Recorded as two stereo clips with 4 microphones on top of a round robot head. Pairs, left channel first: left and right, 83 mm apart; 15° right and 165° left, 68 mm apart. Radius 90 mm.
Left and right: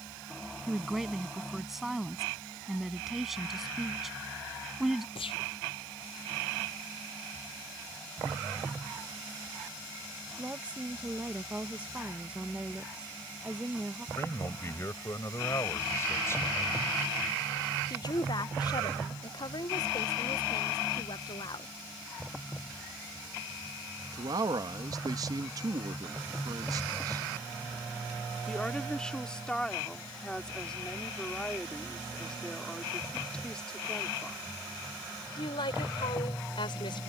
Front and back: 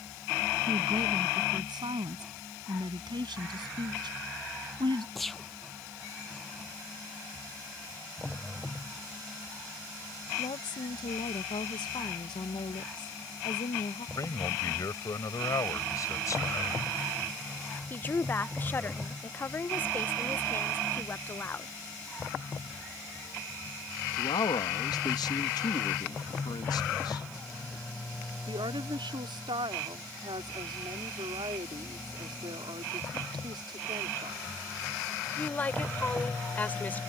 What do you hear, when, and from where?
0.7 s a woman speaking: 175° right
5.2 s a gunshot: 75° left
10.4 s a woman speaking: 10° right
14.2 s a man speaking: 25° left
17.9 s a woman speaking: 50° left
24.1 s a man speaking: 40° right
28.5 s a woman speaking: 170° left
35.4 s a woman speaking: 55° left